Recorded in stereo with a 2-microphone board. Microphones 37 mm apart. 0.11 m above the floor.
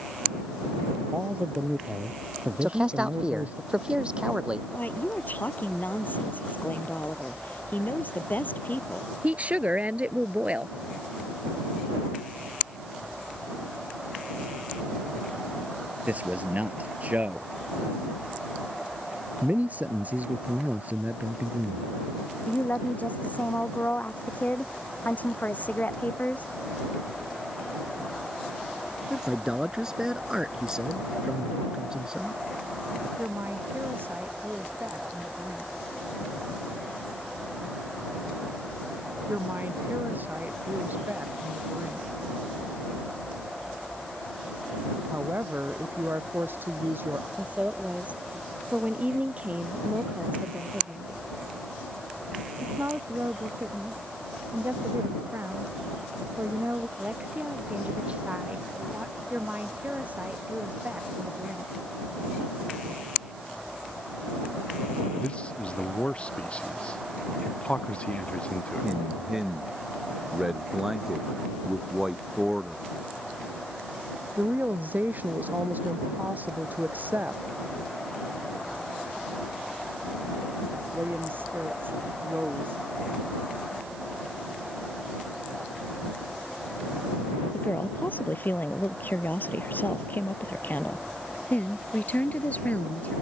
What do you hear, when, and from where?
1.0 s a man speaking: 45° right (ahead or behind)
2.6 s a man speaking: 30° right (ahead or behind)
4.7 s a woman speaking: 55° left (ahead or behind)
9.2 s a woman speaking: 40° right (ahead or behind)
16.1 s a man speaking: 45° right (ahead or behind)
19.4 s a man speaking: 50° right (ahead or behind)
22.5 s a woman speaking: 45° left (ahead or behind)
29.1 s a man speaking: 20° right (ahead or behind)
33.2 s a woman speaking: 70° right (ahead or behind)
39.3 s a woman speaking: 60° right (ahead or behind)
45.1 s a woman speaking: 75° right (ahead or behind)
47.4 s a woman speaking: 40° right (ahead or behind)
52.6 s a woman speaking: 80° right
57.0 s a woman speaking: 35° right (ahead or behind)
59.3 s a woman speaking: 45° right (ahead or behind)
65.2 s a man speaking: 30° left (ahead or behind)
68.8 s a man speaking: 15° right (ahead or behind)
74.4 s a woman speaking: 55° right (ahead or behind)
80.9 s a woman speaking: 65° right (ahead or behind)
87.5 s a woman speaking: 60° left (ahead or behind)
91.5 s a woman speaking: 45° left (ahead or behind)